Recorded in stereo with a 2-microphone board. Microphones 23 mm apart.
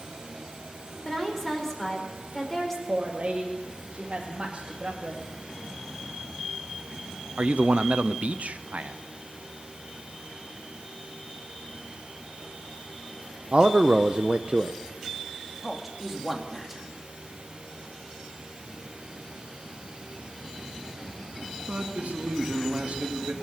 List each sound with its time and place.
1.1 s a woman speaking: 10° left (ahead or behind), 4.5 m
2.9 s a woman speaking: 55° right (ahead or behind), 2.0 m
7.4 s a man speaking: 75° right (ahead or behind), 0.7 m
13.5 s a man speaking: 45° right (ahead or behind), 0.6 m
15.6 s a man speaking: 5° right (ahead or behind), 2.5 m
21.7 s a man speaking: 75° right (ahead or behind), 2 m